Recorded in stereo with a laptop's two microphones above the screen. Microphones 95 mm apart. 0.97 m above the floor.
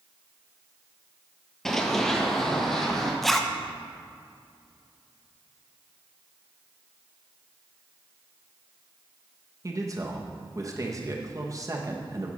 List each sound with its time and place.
1.6 s running footsteps: 5° left (ahead or behind), 1.3 m
3.2 s a zipper: centre (ahead or behind), 0.6 m
9.6 s a man speaking: 35° right (ahead or behind), 1.3 m